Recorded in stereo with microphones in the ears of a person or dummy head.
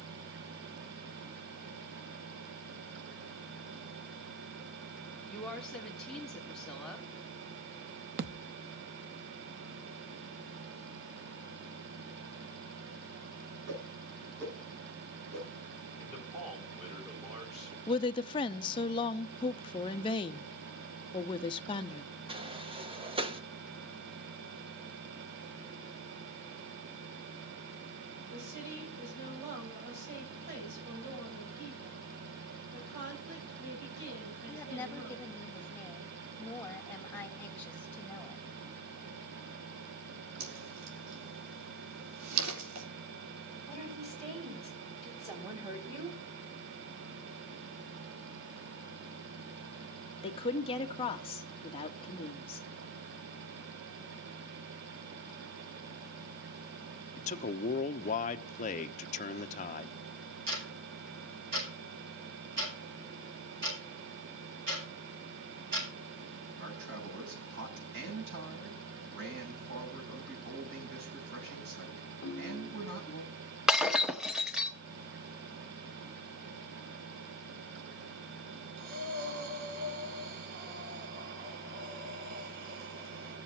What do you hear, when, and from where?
5.2 s a woman speaking: 5° left (ahead or behind), 3 m
8.2 s a thud: 55° right (ahead or behind), 0.7 m
13.7 s a whoosh: 55° right (ahead or behind), 6.5 m
16.0 s a man speaking: 25° right (ahead or behind), 6 m
17.9 s a woman speaking: 25° left (ahead or behind), 0.7 m
22.3 s a sliding door: 20° right (ahead or behind), 1.1 m
28.3 s a woman speaking: 45° right (ahead or behind), 7 m
34.5 s a woman speaking: 10° left (ahead or behind), 2.5 m
40.4 s a whoosh: 80° right, 4 m
43.7 s a woman speaking: 25° right (ahead or behind), 5 m
50.2 s a woman speaking: 30° left (ahead or behind), 1.7 m
57.2 s a man speaking: 40° left (ahead or behind), 0.8 m
60.5 s ticking: 50° right (ahead or behind), 10 m
66.6 s a man speaking: 65° right (ahead or behind), 8 m
72.2 s a ringtone: 80° left, 1.0 m
73.7 s breaking glass: centre (ahead or behind), 1.0 m
78.8 s breathing: 55° right (ahead or behind), 3.5 m